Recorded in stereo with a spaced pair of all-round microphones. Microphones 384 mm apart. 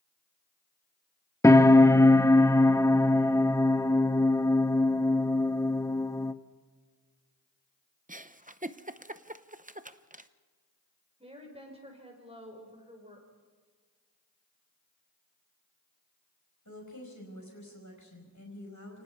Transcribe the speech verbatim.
Mary bent her head low over her work. The location was her selection, and he loudly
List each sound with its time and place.
1.4 s a piano: 5° left (ahead or behind), 0.6 m
8.1 s a giggle: 20° right (ahead or behind), 0.6 m
11.2 s a woman speaking: 15° right (ahead or behind), 4.5 m
16.6 s a woman speaking: 45° left (ahead or behind), 5 m